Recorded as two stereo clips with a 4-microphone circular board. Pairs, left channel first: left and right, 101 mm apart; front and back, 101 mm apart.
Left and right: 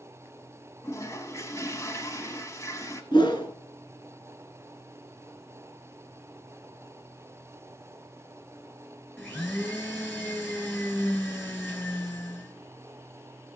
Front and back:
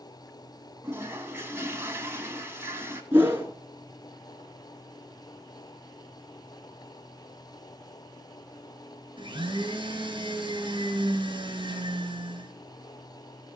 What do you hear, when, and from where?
0.8 s a toilet flushing: 130° left, 1.2 m
3.1 s a whoosh: 115° left, 1.5 m
9.2 s a blender: 155° left, 2.5 m